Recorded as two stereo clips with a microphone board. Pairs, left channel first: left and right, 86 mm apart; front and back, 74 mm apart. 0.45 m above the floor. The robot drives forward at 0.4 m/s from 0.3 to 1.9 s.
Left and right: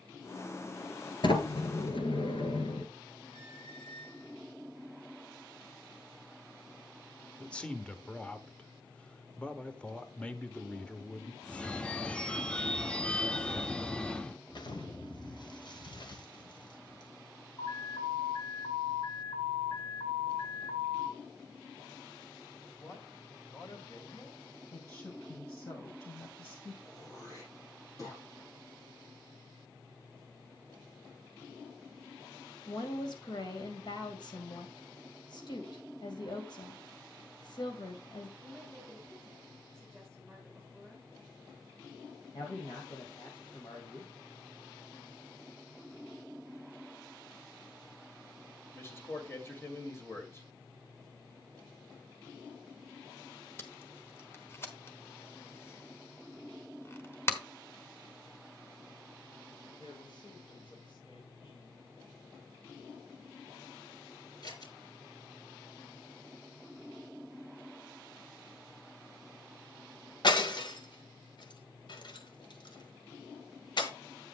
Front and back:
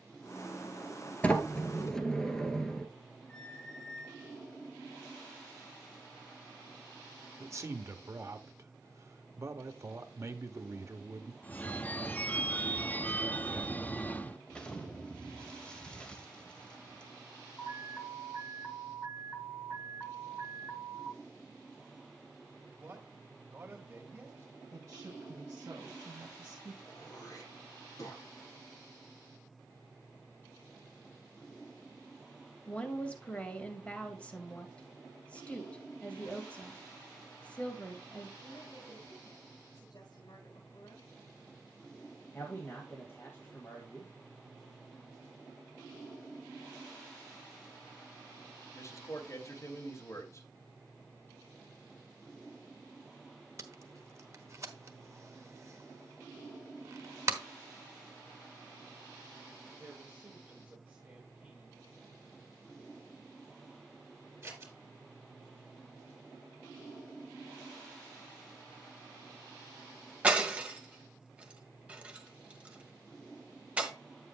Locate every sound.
1.2 s a sliding door: 70° left, 1.4 m; by 2.9 s 80° left, 1.3 m
3.3 s a squeak: 80° left, 2 m
7.4 s a man speaking: 160° left, 1.0 m
11.4 s a phone ringing: 25° left, 0.7 m
14.5 s an explosion: 75° left, 1.7 m
17.6 s an alarm: 75° left, 6.5 m
22.7 s a man speaking: 125° left, 3 m
24.7 s a woman speaking: 130° left, 2 m
26.8 s throat clearing: 40° left, 5 m
32.7 s a woman speaking: 70° left, 2.5 m
38.4 s a woman speaking: 10° left, 3 m
42.3 s a man speaking: 55° left, 2.5 m
48.7 s a man speaking: 35° left, 2.5 m
53.6 s tape being pulled: 145° left, 1.1 m
59.8 s a man speaking: 115° left, 4.5 m
64.4 s scissors: 125° left, 4 m
70.2 s breaking glass: 105° left, 1.5 m